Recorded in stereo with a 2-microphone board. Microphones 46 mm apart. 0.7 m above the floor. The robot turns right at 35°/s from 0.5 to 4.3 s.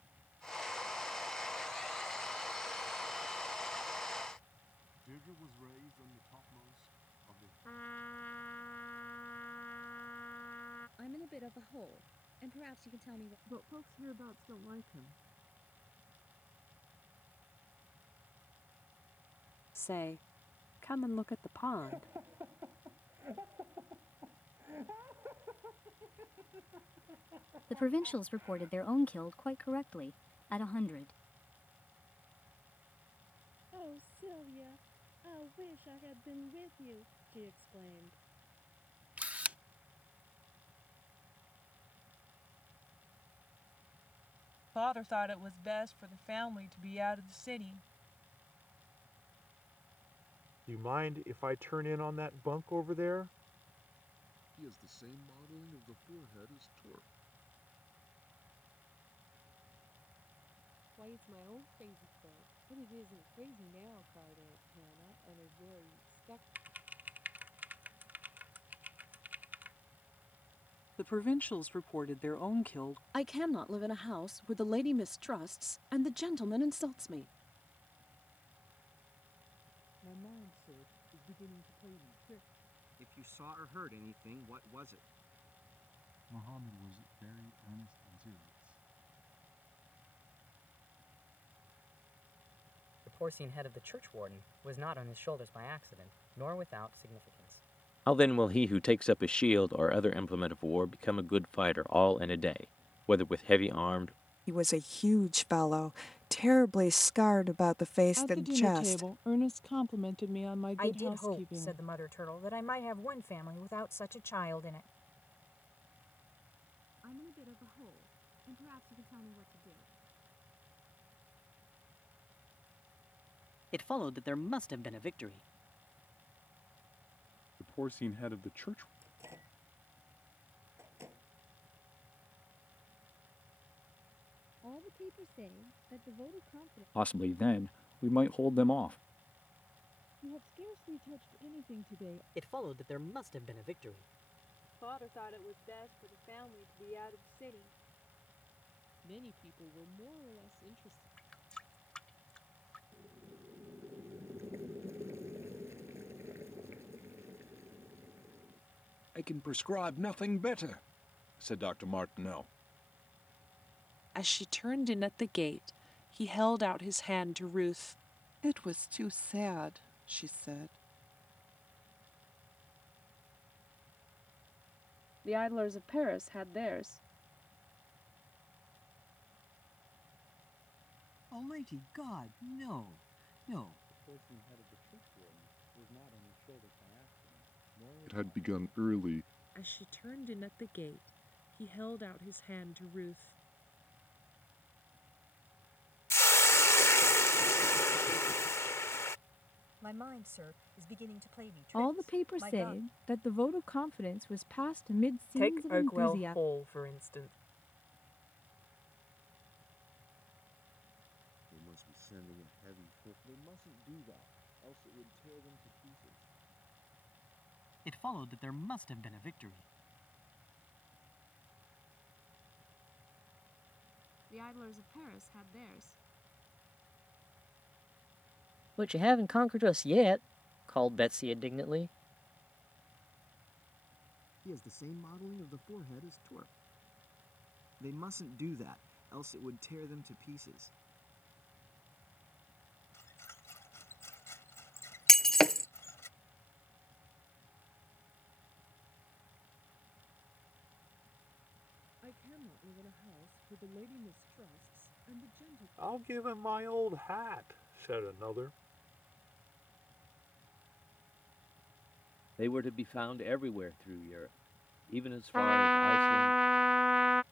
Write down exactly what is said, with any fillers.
Deirdre was raised on the topmost of the... I'm in a bit of a hole, and perhaps you can tell me what... But folks hereabouts don't like him. Say, come and look at the pond. The provincials reported their own killed quite correctly, at a hundred. Oh, Sylvia, I wish I had been with you, she exclaimed. Father thought it was best for the family to be out of the city. Do you mind if I turn in on that bunk over there? He has the same modeling of the forehead as Torp. Why, it's my own crazy stuff. But it isn't crazy now, cried Aunt Hannah, and a very respectful. The provincials reported their own killed. I cannot live in a house where the lady mistrusts and the gentleman insults me. My mind, sir, is beginning to play me tricks. If you saw or heard anything, what was it? Muhammad was very earnest and serious. The porcine head of the church warden was not on his shoulders by accident, nor without significance. How then will he who takes up a shield or other implement of war become a good fighter all in a day, whether with heavy armed? He was a huge fellow, terribly scarred about the face and chest. At the dinner table, Ernest complimented me on my good housekeeping. I did hope, said the mother turtle, that I might have one family without such a child in it. I'm in a bit of a hole, and perhaps you can tell me what to do. It followed that there must have been a victory. The porcine head of the church. All the papers say that the vote of confidence... Possibly then, we might hold them off. You have scarcely touched anything today. It followed that there must have been a victory. Father thought it was best for the family to be out of the city. Many people were more or less interested. I can prescribe nothing better, said Doctor Martineau. As she turned in at the gate, he held out his hand to Ruth. It was too sad, she said. The idlers of Paris had theirs. Almighty God, no, no. The porcine head of the church warden was not on his shoulders by accident. It had begun early. As she turned in at the gate, he held out his hand to Ruth. My mind, sir, is beginning to play me tricks. All the papers My say God. that the vote of confidence was passed amid scenes of enthusiasm. Take Oakwell Hall, for instance. They must be sending a heavy foot. They mustn't do that, else it would tear them to pieces. It followed that there must have been a victory. The idlers of Paris had theirs. But you haven't conquered us yet, called Betsy indignantly. He has the same modeling of the forehead as Torp. They mustn't do that, else it would tear them to pieces. I cannot live in a house where the lady mistrusts and the gentleman... I'll give him my old hat, said another. They were to be found everywhere through Europe, even as far as Iceland.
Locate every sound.
5.0 s a man speaking: 10° right (ahead or behind)
7.7 s a trumpet: 40° left (ahead or behind)
11.0 s a woman speaking: 5° left (ahead or behind)
13.5 s a woman speaking: 85° right
19.8 s a woman speaking: 65° left (ahead or behind)
21.8 s laughter: 65° right (ahead or behind)
27.7 s a woman speaking: 30° left (ahead or behind)
33.7 s a woman speaking: 45° right (ahead or behind)
39.2 s a camera shutter: 35° right (ahead or behind)
44.8 s a woman speaking: 15° right (ahead or behind)
50.7 s a man speaking: 65° right (ahead or behind)
54.6 s a man speaking: 5° right (ahead or behind)
61.0 s a woman speaking: 35° right (ahead or behind)
66.5 s typing on a keyboard: 45° right (ahead or behind)
71.0 s a woman speaking: 40° left (ahead or behind)
73.1 s a woman speaking: 10° right (ahead or behind)
80.0 s a woman speaking: 65° left (ahead or behind)
83.0 s a man speaking: 65° right (ahead or behind)
86.3 s a man speaking: 30° right (ahead or behind)
93.1 s a man speaking: 55° right (ahead or behind)
98.1 s a man speaking: 20° left (ahead or behind)
104.5 s a woman speaking: 5° right (ahead or behind)
108.2 s a woman speaking: 5° left (ahead or behind)
110.8 s a woman speaking: 75° left (ahead or behind)
117.0 s a woman speaking: 50° right (ahead or behind)
123.7 s a man speaking: 25° left (ahead or behind)
127.6 s a man speaking: 45° left (ahead or behind)
129.0 s a microwave: 75° right (ahead or behind)
134.6 s a woman speaking: 25° right (ahead or behind)
136.9 s a man speaking: 30° left (ahead or behind)
140.2 s a woman speaking: 20° right (ahead or behind)
142.3 s a man speaking: centre (ahead or behind)
144.8 s a woman speaking: 50° left (ahead or behind)
149.0 s a woman speaking: 5° right (ahead or behind)
151.2 s a running tap: 20° left (ahead or behind)
152.9 s boiling: 80° right
159.2 s a man speaking: 25° left (ahead or behind)
164.2 s a woman speaking: centre (ahead or behind)
168.4 s a woman speaking: 30° right (ahead or behind)
175.2 s a woman speaking: 20° right (ahead or behind)
181.3 s a man speaking: 5° left (ahead or behind)
183.9 s a man speaking: 80° left
188.1 s a man speaking: 20° right (ahead or behind)
189.6 s a woman speaking: 45° left (ahead or behind)
196.1 s a hiss: 80° left
199.8 s a woman speaking: 60° right (ahead or behind)
201.7 s a woman speaking: 35° left (ahead or behind)
205.4 s a woman speaking: 60° left (ahead or behind)
211.5 s a man speaking: 85° right
213.2 s a man speaking: 15° left (ahead or behind)
217.8 s a man speaking: 30° left (ahead or behind)
224.3 s a woman speaking: 10° right (ahead or behind)
228.8 s a man speaking: 20° right (ahead or behind)
234.4 s a man speaking: 75° left (ahead or behind)
237.8 s a man speaking: 75° right (ahead or behind)
242.9 s a squeak: 80° left
245.1 s breaking glass: 10° left (ahead or behind)
252.0 s a woman speaking: 50° right (ahead or behind)
255.8 s a man speaking: 70° right (ahead or behind)
262.4 s a man speaking: 35° left (ahead or behind)
265.3 s a trumpet: 20° right (ahead or behind)